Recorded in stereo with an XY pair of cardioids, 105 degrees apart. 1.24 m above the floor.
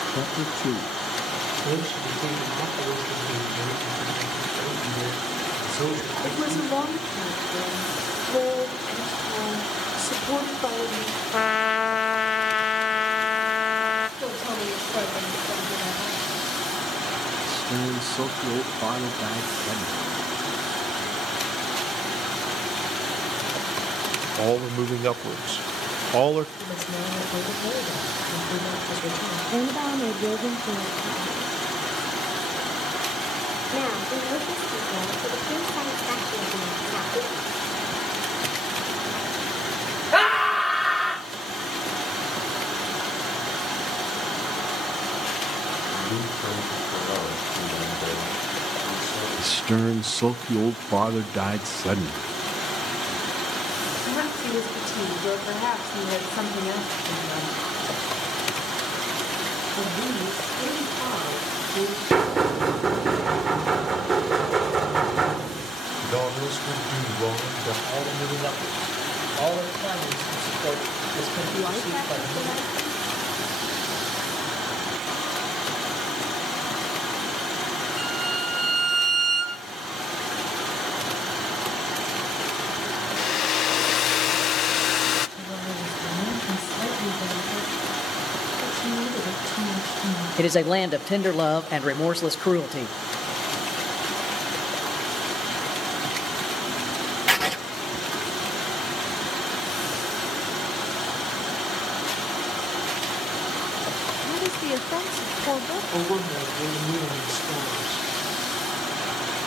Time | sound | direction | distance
0.1 | a man speaking | 45° left | 1.0 m
1.6 | a man speaking | 60° right | 4 m
6.2 | a woman speaking | 20° left | 5 m
11.3 | a trumpet | 40° left | 0.8 m
14.2 | a woman speaking | 15° left | 6.5 m
17.4 | a man speaking | 25° right | 1.2 m
24.4 | a man speaking | 60° right | 0.5 m
26.6 | a woman speaking | 55° left | 3.5 m
29.5 | a woman speaking | 15° right | 1.6 m
33.7 | a woman speaking | 10° left | 3 m
37.1 | a cowbell | 5° left | 10 m
40.1 | a scream | straight ahead | 3 m
45.9 | a man speaking | 70° left | 4.5 m
49.4 | a man speaking | 20° right | 0.7 m
54.1 | a woman speaking | 60° left | 5.5 m
59.8 | a woman speaking | 45° right | 9.5 m
62.1 | knocking | 35° right | 2.5 m
66.0 | a man speaking | 15° right | 3.5 m
67.8 | a man speaking | 30° right | 6.5 m
71.5 | a woman speaking | 40° left | 1.5 m
78.0 | a violin | 20° right | 9.5 m
83.2 | a hair dryer | 60° left | 0.5 m
85.4 | a woman speaking | 10° left | 5 m
90.4 | a man speaking | 20° left | 0.9 m
97.3 | writing | 5° right | 1.2 m
104.2 | a woman speaking | 50° left | 0.9 m
105.9 | a woman speaking | 5° right | 4 m